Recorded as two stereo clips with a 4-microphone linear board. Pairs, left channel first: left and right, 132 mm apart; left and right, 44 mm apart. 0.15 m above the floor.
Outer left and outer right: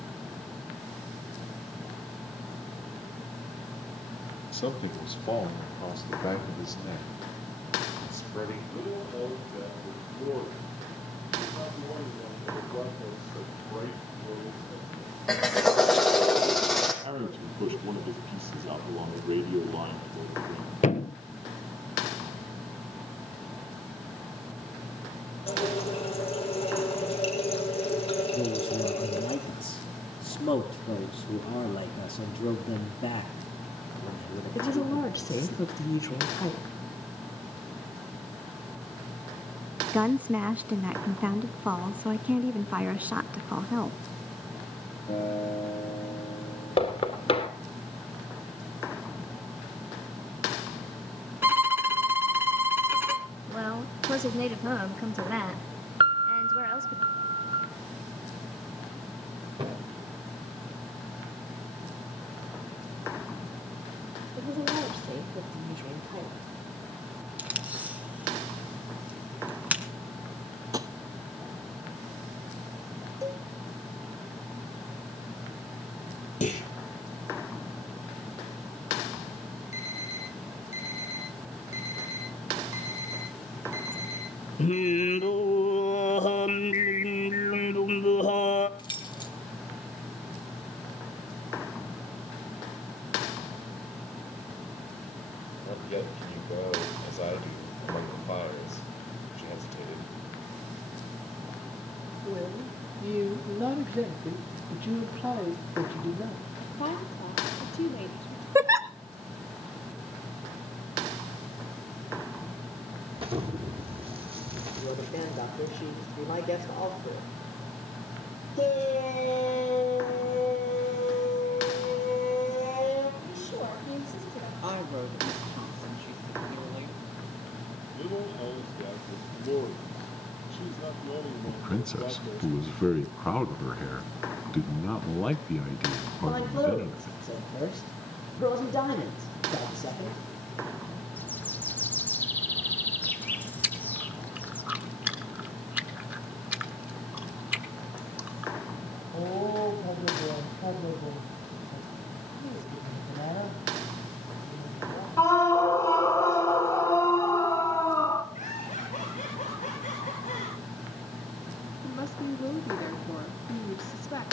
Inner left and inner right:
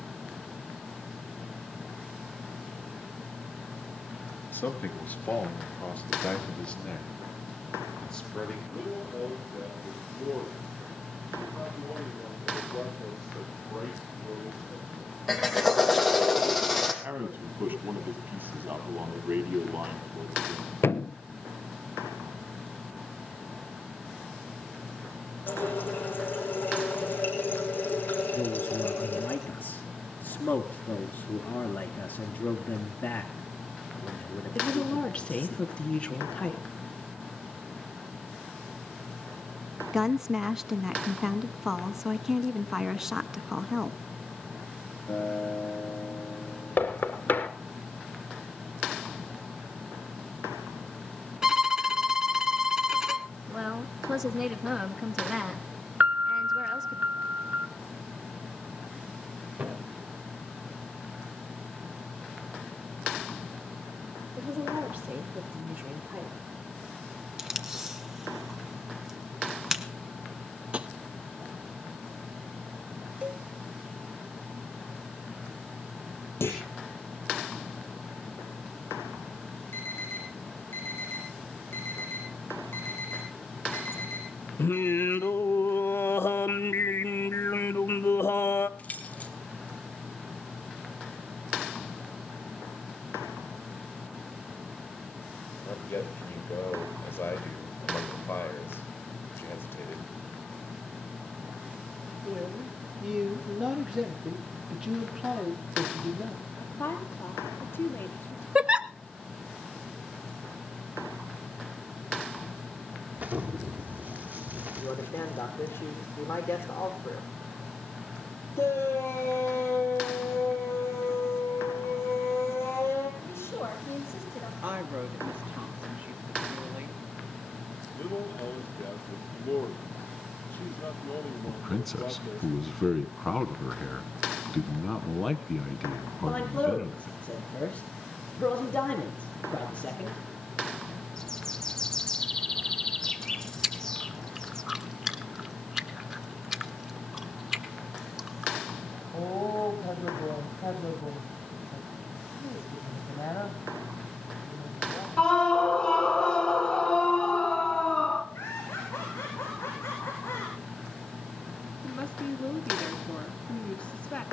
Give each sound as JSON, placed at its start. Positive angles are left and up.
{"t": 4.5, "sound": "a man speaking", "side_deg": 50, "distance_m": 2.5}
{"t": 8.7, "sound": "a man speaking", "side_deg": 5, "distance_m": 9.5}
{"t": 15.3, "sound": "a drill", "side_deg": 0, "distance_m": 3.0}
{"t": 17.0, "sound": "a man speaking", "side_deg": -55, "distance_m": 4.0}
{"t": 20.8, "sound": "a thud", "side_deg": 70, "distance_m": 0.8}
{"t": 25.5, "sound": "a running tap", "side_deg": 50, "distance_m": 4.5}
{"t": 28.4, "sound": "a man speaking", "side_deg": 55, "distance_m": 2.0}
{"t": 34.5, "sound": "a woman speaking", "side_deg": 30, "distance_m": 1.9}
{"t": 39.9, "sound": "a woman speaking", "side_deg": -10, "distance_m": 1.1}
{"t": 45.1, "sound": "a guitar", "side_deg": 60, "distance_m": 6.5}
{"t": 46.8, "sound": "knocking", "side_deg": 50, "distance_m": 2.0}
{"t": 51.4, "sound": "a violin", "side_deg": -15, "distance_m": 0.7}
{"t": 53.5, "sound": "a woman speaking", "side_deg": -15, "distance_m": 1.2}
{"t": 56.0, "sound": "a piano", "side_deg": -45, "distance_m": 0.7}
{"t": 59.6, "sound": "a thud", "side_deg": -40, "distance_m": 5.0}
{"t": 64.4, "sound": "a woman speaking", "side_deg": -40, "distance_m": 5.5}
{"t": 67.4, "sound": "tape being pulled", "side_deg": -10, "distance_m": 1.7}
{"t": 70.7, "sound": "tapping", "side_deg": -30, "distance_m": 0.6}
{"t": 73.2, "sound": "a cowbell", "side_deg": -30, "distance_m": 0.7}
{"t": 76.4, "sound": "a clunk", "side_deg": 85, "distance_m": 7.5}
{"t": 79.7, "sound": "an alarm", "side_deg": 70, "distance_m": 7.5}
{"t": 84.6, "sound": "singing", "side_deg": 75, "distance_m": 0.7}
{"t": 88.8, "sound": "keys jangling", "side_deg": 40, "distance_m": 1.4}
{"t": 95.7, "sound": "a man speaking", "side_deg": 65, "distance_m": 3.5}
{"t": 102.2, "sound": "a man speaking", "side_deg": -15, "distance_m": 3.5}
{"t": 106.6, "sound": "a woman speaking", "side_deg": 65, "distance_m": 4.0}
{"t": 108.5, "sound": "a giggle", "side_deg": -25, "distance_m": 0.7}
{"t": 113.2, "sound": "an explosion", "side_deg": -50, "distance_m": 1.5}
{"t": 114.8, "sound": "a man speaking", "side_deg": 70, "distance_m": 5.0}
{"t": 118.6, "sound": "a shout", "side_deg": 80, "distance_m": 7.5}
{"t": 123.2, "sound": "a woman speaking", "side_deg": 75, "distance_m": 7.5}
{"t": 124.6, "sound": "a woman speaking", "side_deg": -55, "distance_m": 2.0}
{"t": 128.0, "sound": "a man speaking", "side_deg": 55, "distance_m": 3.5}
{"t": 131.5, "sound": "a man speaking", "side_deg": 5, "distance_m": 1.2}
{"t": 136.3, "sound": "a man speaking", "side_deg": 35, "distance_m": 4.0}
{"t": 141.2, "sound": "a bird", "side_deg": 15, "distance_m": 1.8}
{"t": 143.6, "sound": "chewing", "side_deg": -15, "distance_m": 1.6}
{"t": 149.1, "sound": "a woman speaking", "side_deg": 75, "distance_m": 5.5}
{"t": 155.2, "sound": "a scream", "side_deg": 20, "distance_m": 1.9}
{"t": 158.3, "sound": "laughter", "side_deg": 70, "distance_m": 9.5}
{"t": 161.8, "sound": "a woman speaking", "side_deg": 30, "distance_m": 1.7}